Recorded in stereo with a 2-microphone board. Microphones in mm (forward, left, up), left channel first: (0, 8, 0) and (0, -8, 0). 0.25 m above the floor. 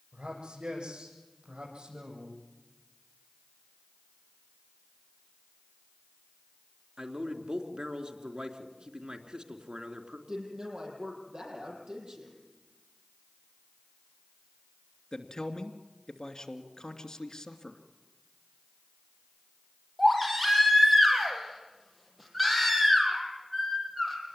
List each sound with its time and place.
0.1 s a man speaking: 75° right (ahead or behind), 9.5 m
7.0 s a man speaking: 65° right (ahead or behind), 3.5 m
10.3 s a woman speaking: 50° right (ahead or behind), 9 m
15.1 s a man speaking: 40° left (ahead or behind), 3 m
20.0 s a baby crying: 10° right (ahead or behind), 6.5 m